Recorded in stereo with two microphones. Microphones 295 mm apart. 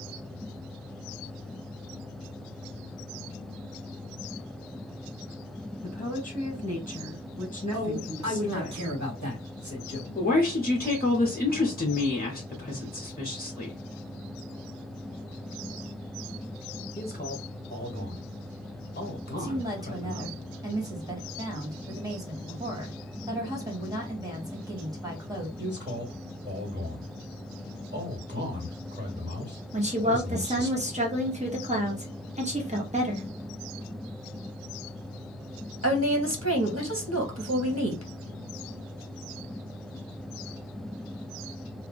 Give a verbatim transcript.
The poetry of nature, which nothing oh, can describe. I would not care about that, said Joe. Well, why should you take all this interest in me? Asked the peasant suspiciously. It's called All Gone. All Gone. Soon led to another, and Missus Bennet found, with amazement and horror, that her husband would not advance in getting to buy clothes. It is called All Gone. All gone, cried the mouse. When she woke, the sun was struggling through the clouds, and she felt better. Only in the spring, let us look before we leap.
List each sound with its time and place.
5.8 s a woman speaking: 30° left (ahead or behind), 1.2 m
7.7 s a man speaking: 70° right (ahead or behind), 1.3 m
10.2 s a woman speaking: 30° left (ahead or behind), 0.7 m
16.9 s a man speaking: 30° left (ahead or behind), 1.1 m
19.3 s a woman speaking: 10° right (ahead or behind), 1.3 m
25.6 s a man speaking: 35° right (ahead or behind), 1.5 m
29.7 s a woman speaking: 25° right (ahead or behind), 1.1 m
35.8 s a woman speaking: 60° right (ahead or behind), 0.9 m